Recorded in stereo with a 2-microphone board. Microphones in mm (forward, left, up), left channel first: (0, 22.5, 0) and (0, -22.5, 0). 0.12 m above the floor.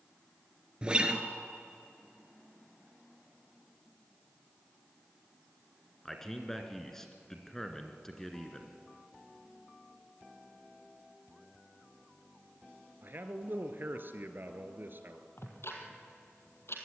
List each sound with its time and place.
0.8 s a guitar: 20° right (ahead or behind), 1.5 m
6.0 s a man speaking: 10° left (ahead or behind), 1.9 m
13.0 s a man speaking: 50° right (ahead or behind), 1.8 m
15.4 s ticking: 65° left (ahead or behind), 2.5 m